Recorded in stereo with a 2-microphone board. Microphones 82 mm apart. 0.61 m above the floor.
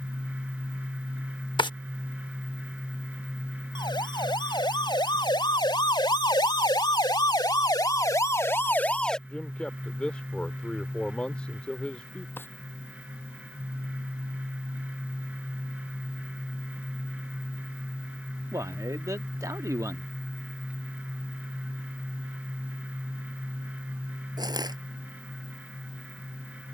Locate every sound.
1.6 s a drawer: 70° left (ahead or behind)
3.8 s a siren: 65° left (ahead or behind); by 9.2 s 10° left (ahead or behind)
9.3 s a man speaking: 15° left (ahead or behind)
12.4 s a drawer: 25° left (ahead or behind)
18.5 s a man speaking: 40° right (ahead or behind)
24.4 s crushing: 55° right (ahead or behind)